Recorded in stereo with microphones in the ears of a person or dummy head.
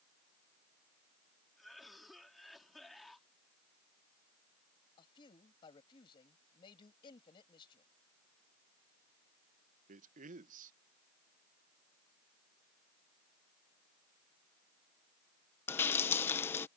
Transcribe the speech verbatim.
A few, by refusing, may do infinite mischief. It is.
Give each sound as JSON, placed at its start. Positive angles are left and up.
{"t": 1.6, "sound": "a cough", "side_deg": 0}
{"t": 5.0, "sound": "a man speaking", "side_deg": 30}
{"t": 9.9, "sound": "a man speaking", "side_deg": -45}
{"t": 15.7, "sound": "dripping", "side_deg": 15}